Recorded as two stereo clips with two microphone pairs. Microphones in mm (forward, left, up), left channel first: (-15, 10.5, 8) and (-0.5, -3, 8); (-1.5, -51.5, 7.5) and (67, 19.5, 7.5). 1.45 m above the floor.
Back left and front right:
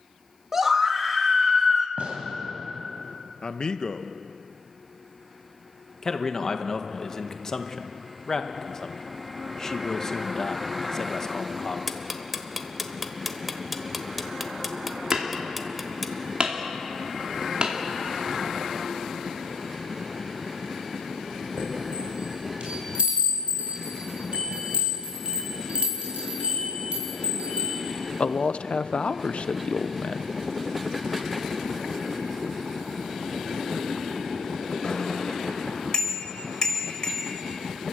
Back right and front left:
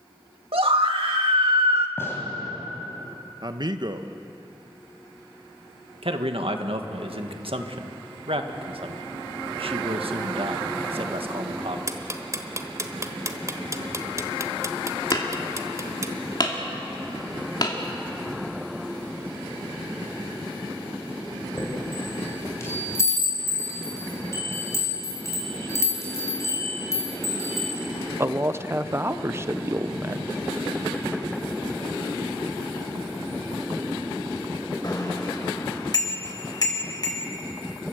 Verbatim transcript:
Amigo. Katerina Ivanovna is in consumption, rapid consumption. She will soon die, said Raskolnikov. A lost half hour, said the old man.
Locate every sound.
0.5 s a scream: 25° left, 2.5 m
2.0 s a gunshot: 70° right, 4 m
3.4 s a man speaking: 85° left, 0.9 m
6.0 s a man speaking: 65° left, 1.6 m
11.9 s ticking: 35° left, 1.3 m
15.1 s hammering: 90° right, 2.5 m
21.6 s a chime: 75° right, 6 m
28.2 s a man speaking: 110° left, 0.8 m
34.8 s a bicycle bell: straight behind, 4.5 m